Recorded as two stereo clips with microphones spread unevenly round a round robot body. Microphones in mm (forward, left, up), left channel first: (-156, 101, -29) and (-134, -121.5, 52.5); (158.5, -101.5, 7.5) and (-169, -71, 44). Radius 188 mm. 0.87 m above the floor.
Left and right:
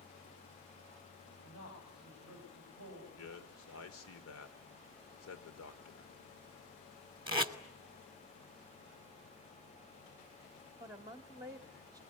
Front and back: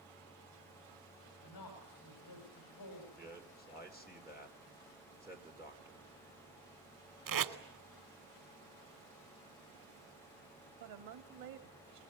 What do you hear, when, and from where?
1.4 s a man speaking: 40° left, 6 m
3.1 s a man speaking: 90° left, 2.5 m
7.3 s tape being pulled: 160° right, 2.5 m
10.8 s a woman speaking: 165° right, 2.5 m